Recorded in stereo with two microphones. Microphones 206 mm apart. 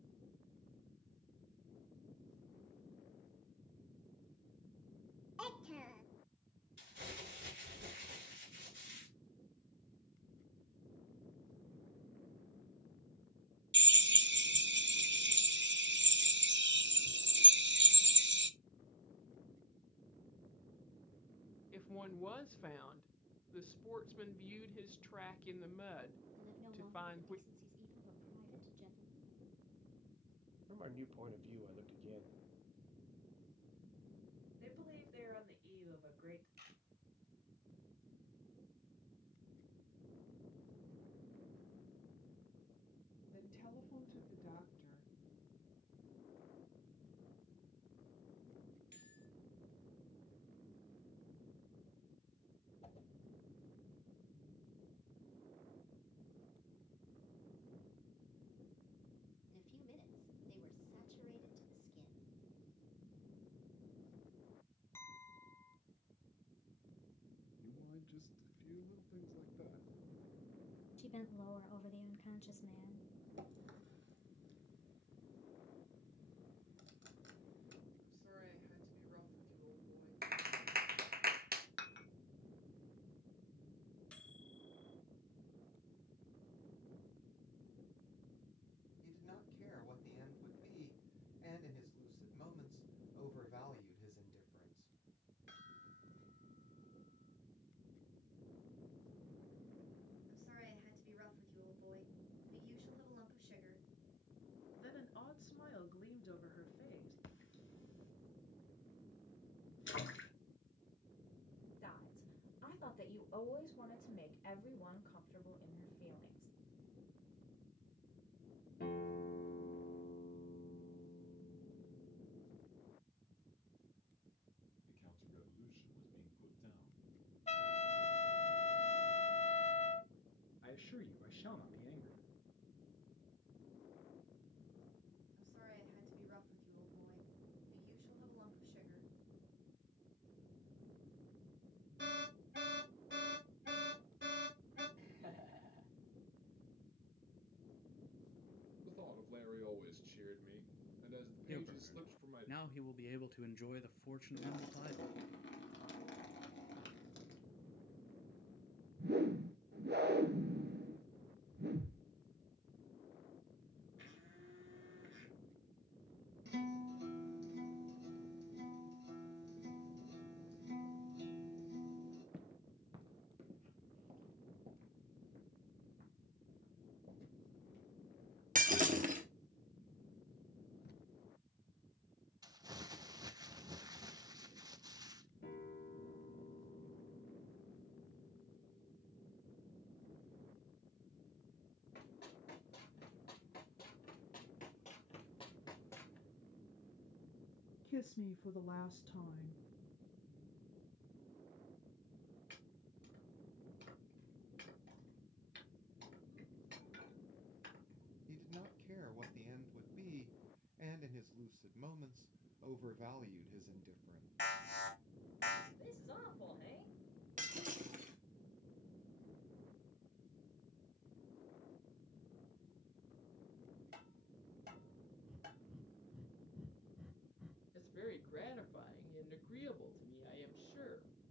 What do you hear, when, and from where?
5.4 s a child speaking: 5° right (ahead or behind), 0.6 m
6.8 s crumpling: 75° right (ahead or behind), 6 m
13.7 s a drill: 70° right (ahead or behind), 0.6 m
21.7 s a woman speaking: 5° left (ahead or behind), 0.9 m
26.4 s a woman speaking: 40° right (ahead or behind), 1.1 m
30.7 s a man speaking: 30° right (ahead or behind), 0.9 m
34.6 s a woman speaking: 85° right, 5.5 m
36.6 s a camera shutter: 60° right (ahead or behind), 3 m
43.3 s a woman speaking: 45° left (ahead or behind), 2.5 m
48.9 s a bell: 65° right (ahead or behind), 1.4 m
52.8 s a whoosh: 30° left (ahead or behind), 0.9 m
59.5 s a woman speaking: 35° left (ahead or behind), 1.9 m
65.0 s a clink: 15° left (ahead or behind), 1.2 m
67.6 s a man speaking: 75° left (ahead or behind), 0.9 m
71.0 s a woman speaking: 35° left (ahead or behind), 1.1 m
73.4 s dripping: 75° right (ahead or behind), 1.0 m
78.0 s a woman speaking: 85° right, 5.5 m
80.2 s a clap: 55° right (ahead or behind), 1.1 m
81.8 s dishes clattering: 65° left (ahead or behind), 1.8 m
84.1 s a microwave: 5° left (ahead or behind), 1.5 m
89.0 s a man speaking: 65° left (ahead or behind), 3.5 m
95.5 s a chime: 80° right, 4.5 m
100.3 s a woman speaking: 80° right, 6 m
104.8 s a woman speaking: 75° left (ahead or behind), 1.9 m
107.2 s a splash: 80° left, 1.0 m
111.8 s a woman speaking: 60° left (ahead or behind), 3 m
118.8 s a guitar: 60° left (ahead or behind), 2.5 m
124.9 s a man speaking: 55° left (ahead or behind), 2 m
127.5 s a trumpet: 35° left (ahead or behind), 0.7 m
130.6 s a man speaking: 85° left, 1.9 m
135.4 s a woman speaking: 75° right (ahead or behind), 5.5 m
142.0 s an alarm: 75° right (ahead or behind), 4.5 m
145.0 s laughter: 55° right (ahead or behind), 2.5 m
148.9 s a man speaking: 55° right (ahead or behind), 1.8 m
151.5 s a man speaking: 55° left (ahead or behind), 0.7 m
154.3 s a splash: 70° left (ahead or behind), 1.9 m
159.0 s a whoosh: 60° right (ahead or behind), 0.6 m
164.0 s a blender: 80° right, 2.5 m
166.4 s a guitar: 65° right (ahead or behind), 2.0 m
172.3 s footsteps: 5° right (ahead or behind), 1.5 m; by 178.4 s 70° right (ahead or behind), 5.5 m
178.6 s breaking glass: 45° right (ahead or behind), 1.2 m
180.8 s tape being pulled: 55° left (ahead or behind), 0.7 m
182.4 s crumpling: 20° right (ahead or behind), 0.5 m
185.4 s a guitar: 70° left (ahead or behind), 3 m
191.9 s running footsteps: 65° left (ahead or behind), 4 m; by 196.2 s 5° left (ahead or behind), 1.4 m
197.8 s a woman speaking: 75° left (ahead or behind), 0.7 m
202.5 s chopping: 70° right (ahead or behind), 6 m
208.3 s a man speaking: 45° right (ahead or behind), 0.8 m
214.4 s an alarm: 65° left (ahead or behind), 4 m
215.8 s a man speaking: 65° left (ahead or behind), 3.5 m
217.4 s breaking glass: 40° right (ahead or behind), 1.4 m
223.9 s tapping: 60° right (ahead or behind), 3.5 m
225.2 s breathing: 5° right (ahead or behind), 0.7 m
227.7 s a woman speaking: 70° left (ahead or behind), 2 m